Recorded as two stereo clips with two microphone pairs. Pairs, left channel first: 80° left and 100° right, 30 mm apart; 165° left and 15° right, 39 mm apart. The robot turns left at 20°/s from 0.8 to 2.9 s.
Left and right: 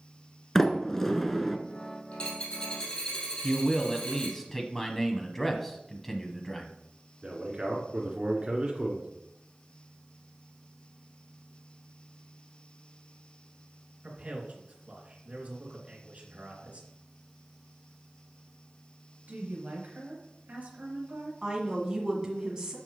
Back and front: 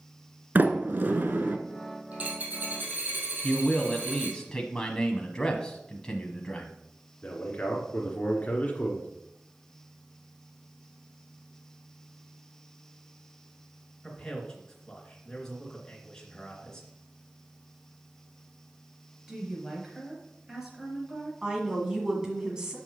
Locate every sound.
0.6 s a sliding door: 5° left, 1.0 m; by 1.6 s 10° right, 1.0 m
2.1 s a dropped coin: 30° left, 3.5 m; by 4.4 s 15° left, 3.5 m
3.4 s a man speaking: 145° left, 1.0 m
7.2 s a man speaking: 155° right, 1.9 m
14.0 s a man speaking: 125° right, 2.5 m
19.3 s a woman speaking: 90° right, 3 m
21.4 s a woman speaking: 65° right, 1.7 m